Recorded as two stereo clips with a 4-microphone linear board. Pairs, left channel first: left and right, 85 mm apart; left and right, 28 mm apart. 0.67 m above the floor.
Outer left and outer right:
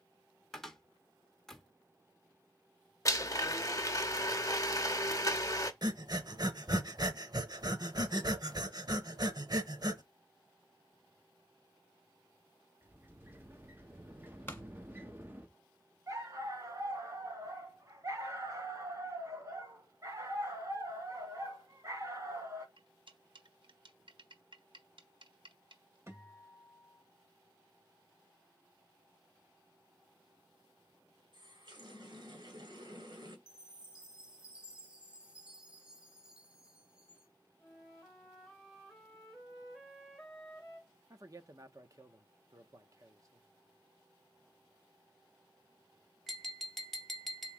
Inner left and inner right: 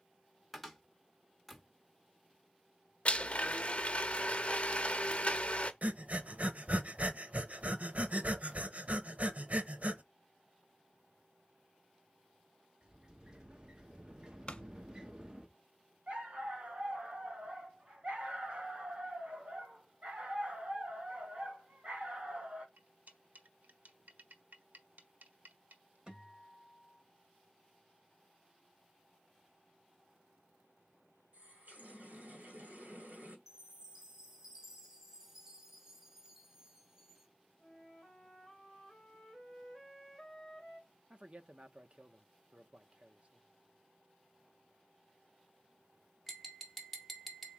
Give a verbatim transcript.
I forget them after I kill them, he replied carelessly.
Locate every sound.
0.5 s a cupboard door: 5° left (ahead or behind), 1.0 m
3.0 s a blender: 40° left (ahead or behind), 0.9 m
5.8 s breathing: 50° right (ahead or behind), 0.8 m
12.8 s a sliding door: 25° right (ahead or behind), 0.8 m
14.5 s a pop: 25° left (ahead or behind), 1.3 m
16.1 s a dog barking: 40° right (ahead or behind), 1.6 m
22.8 s cutlery clinking: 70° right (ahead or behind), 0.8 m
26.1 s a guitar: 30° right (ahead or behind), 2.0 m
31.3 s a running tap: 60° right (ahead or behind), 2 m
33.5 s a chime: 10° right (ahead or behind), 1.1 m
37.6 s a flute: centre (ahead or behind), 3 m
41.1 s a man speaking: 40° right (ahead or behind), 0.8 m
46.3 s tapping: 5° left (ahead or behind), 1.5 m